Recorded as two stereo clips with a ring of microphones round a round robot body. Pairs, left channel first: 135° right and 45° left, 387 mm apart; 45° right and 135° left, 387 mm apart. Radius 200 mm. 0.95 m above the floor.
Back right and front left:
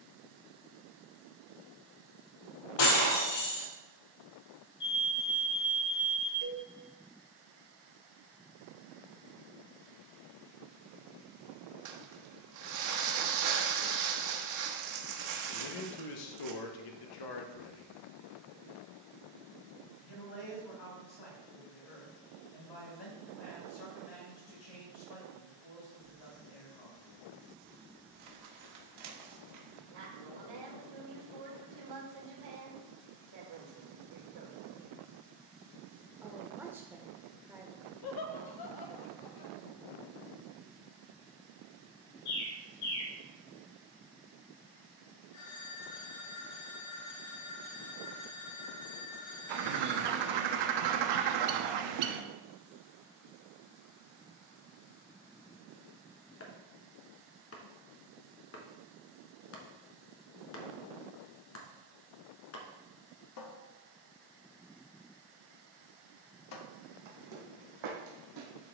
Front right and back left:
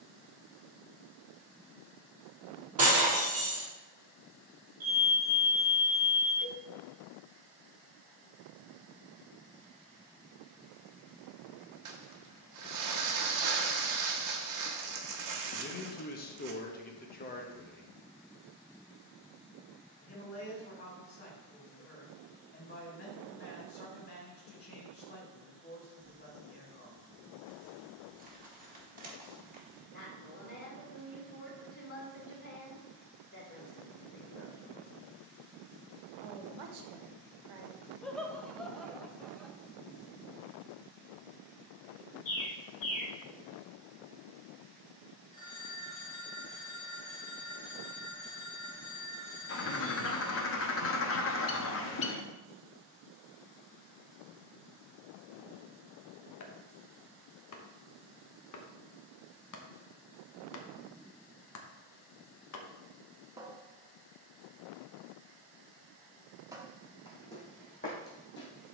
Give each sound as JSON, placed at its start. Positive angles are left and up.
{"t": 2.8, "sound": "breaking glass", "azimuth_deg": -155, "distance_m": 3.5}
{"t": 4.8, "sound": "a fire alarm", "azimuth_deg": -160, "distance_m": 2.5}
{"t": 6.4, "sound": "a cowbell", "azimuth_deg": 0, "distance_m": 1.3}
{"t": 11.8, "sound": "crumpling", "azimuth_deg": 90, "distance_m": 1.2}
{"t": 15.5, "sound": "a man speaking", "azimuth_deg": -110, "distance_m": 0.8}
{"t": 20.0, "sound": "a man speaking", "azimuth_deg": -110, "distance_m": 4.0}
{"t": 26.0, "sound": "crumpling", "azimuth_deg": 65, "distance_m": 1.9}
{"t": 29.9, "sound": "a woman speaking", "azimuth_deg": 15, "distance_m": 3.5}
{"t": 36.2, "sound": "a woman speaking", "azimuth_deg": 130, "distance_m": 1.3}
{"t": 38.0, "sound": "laughter", "azimuth_deg": -135, "distance_m": 1.0}
{"t": 42.2, "sound": "a bird", "azimuth_deg": -105, "distance_m": 2.5}
{"t": 45.3, "sound": "a phone ringing", "azimuth_deg": -115, "distance_m": 1.6}
{"t": 49.5, "sound": "a bird", "azimuth_deg": 15, "distance_m": 0.8}
{"t": 56.4, "sound": "chopping", "azimuth_deg": -85, "distance_m": 1.0}
{"t": 63.4, "sound": "a cupboard door", "azimuth_deg": -145, "distance_m": 0.5}
{"t": 67.0, "sound": "footsteps", "azimuth_deg": 35, "distance_m": 3.0}